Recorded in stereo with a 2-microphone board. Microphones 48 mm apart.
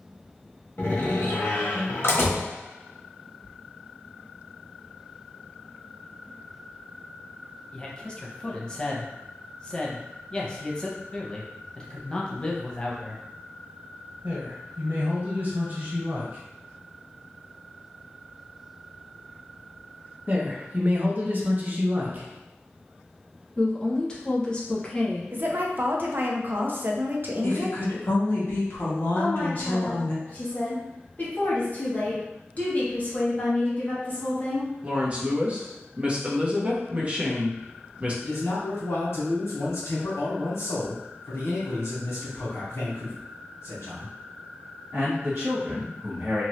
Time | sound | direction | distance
0.8 | a door slam | 55° left (ahead or behind) | 1.0 m
7.7 | a man speaking | 15° left (ahead or behind) | 0.7 m
14.2 | a man speaking | 40° right (ahead or behind) | 1.1 m
20.3 | a man speaking | 35° right (ahead or behind) | 0.7 m
23.6 | a woman speaking | 20° left (ahead or behind) | 0.8 m
25.3 | a woman speaking | 45° right (ahead or behind) | 0.6 m
27.4 | a woman speaking | 60° left (ahead or behind) | 1.2 m
29.1 | a woman speaking | 40° left (ahead or behind) | 1.2 m
34.8 | a woman speaking | 25° right (ahead or behind) | 0.9 m
38.2 | a man speaking | 70° left (ahead or behind) | 1.4 m
44.9 | a man speaking | 65° right (ahead or behind) | 1.3 m